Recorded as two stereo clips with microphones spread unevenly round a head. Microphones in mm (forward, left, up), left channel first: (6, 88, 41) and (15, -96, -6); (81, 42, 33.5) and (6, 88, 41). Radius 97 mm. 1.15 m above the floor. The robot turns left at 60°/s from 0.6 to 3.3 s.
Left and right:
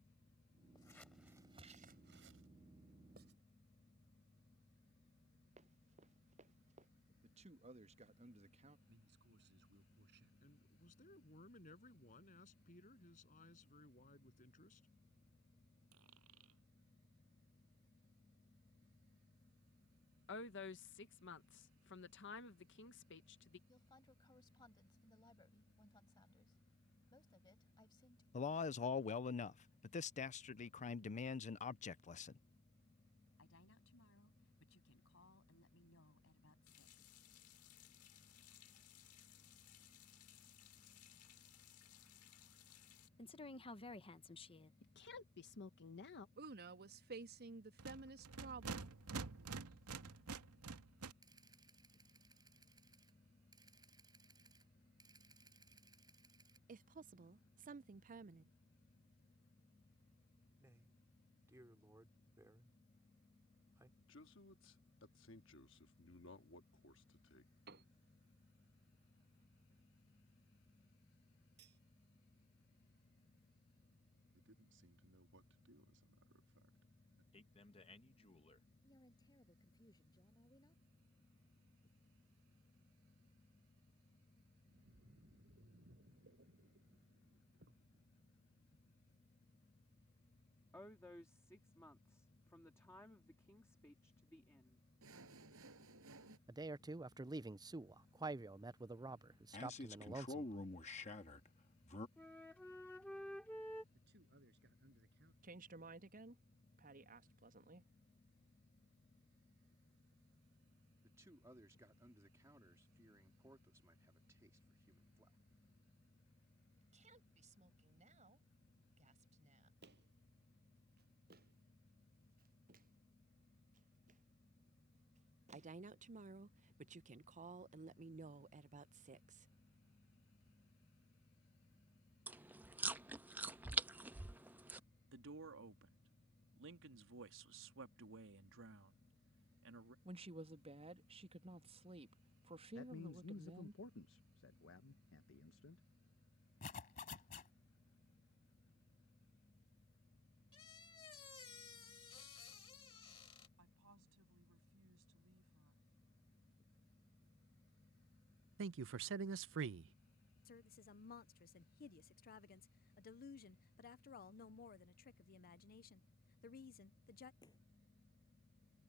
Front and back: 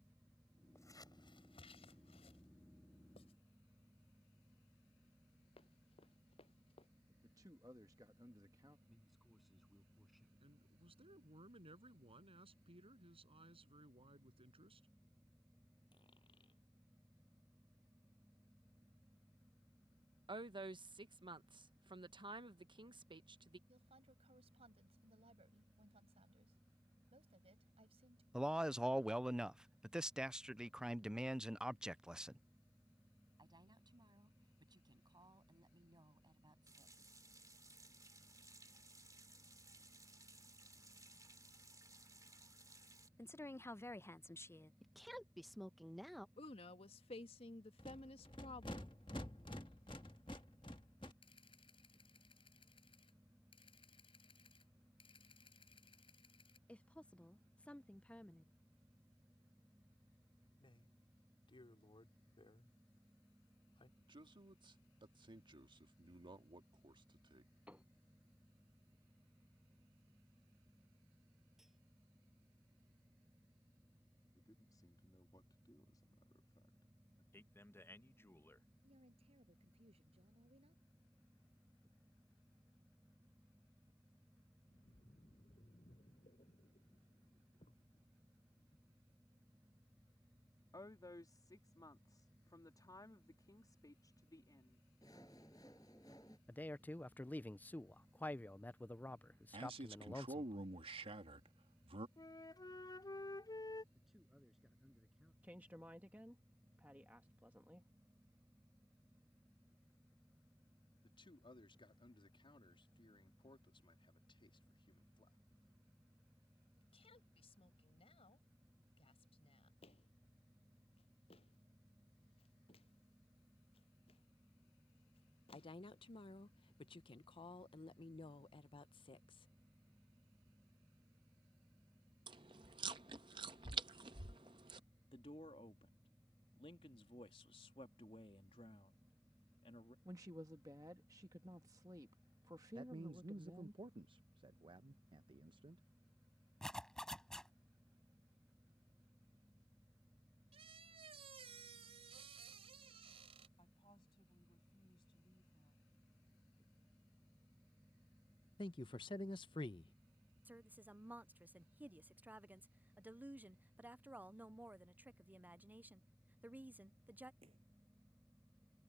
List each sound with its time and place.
0.8 s scissors: 25° left; by 2.5 s 75° right
3.2 s writing: 45° right; by 3.3 s 50° right
5.6 s running footsteps: 30° right; by 6.9 s 35° right
7.2 s a man speaking: 145° right
8.9 s a man speaking: 120° right
10.4 s a man speaking: 145° left
15.9 s a dropped coin: 90° right
20.3 s a woman speaking: 125° left
23.7 s a woman speaking: 160° left
28.3 s a man speaking: 65° left
33.4 s a woman speaking: 115° left
36.7 s a running tap: 100° left
43.2 s a woman speaking: 25° left
44.8 s a woman speaking: 60° left
46.4 s a woman speaking: 50° right
47.8 s a rattle: 90° right
51.2 s a camera shutter: 15° right
56.7 s a woman speaking: 105° right
60.6 s a man speaking: 10° right
64.0 s a man speaking: 120° left
67.7 s a piano: 130° right
71.6 s cutlery clinking: 125° right
74.3 s a man speaking: 90° right
77.3 s a man speaking: 30° left
78.8 s a woman speaking: 165° left
84.7 s a splash: 55° right
90.7 s a woman speaking: 15° left
95.0 s sawing: 100° right
96.5 s a man speaking: 75° right
99.5 s a man speaking: 150° left
102.2 s a flute: 10° left
103.9 s a man speaking: 125° right
105.4 s a woman speaking: 130° right
111.0 s a man speaking: 15° right
116.8 s a woman speaking: 30° right
119.8 s footsteps: 55° right; by 125.7 s 30° right
125.5 s a woman speaking: 45° right
132.3 s chewing: straight behind
135.1 s a man speaking: 75° right
140.1 s a woman speaking: 145° right
142.7 s a man speaking: 120° left
146.6 s a zipper: 55° left
150.5 s a squeak: 155° left
153.6 s a woman speaking: 85° right
158.6 s a man speaking: 75° right
160.4 s a woman speaking: 85° left
167.4 s footsteps: 160° left